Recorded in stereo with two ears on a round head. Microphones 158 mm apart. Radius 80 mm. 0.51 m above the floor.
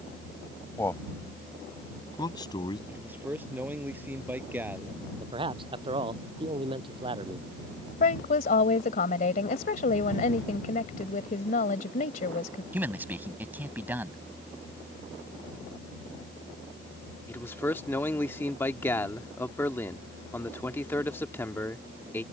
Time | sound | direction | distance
0.8 | a man speaking | 10° left (ahead or behind) | ?
2.9 | a man speaking | 10° right (ahead or behind) | ?
5.2 | a man speaking | 30° right (ahead or behind) | ?
8.0 | a woman speaking | 50° left (ahead or behind) | ?
12.7 | a man speaking | 10° right (ahead or behind) | ?
17.3 | a man speaking | 15° left (ahead or behind) | ?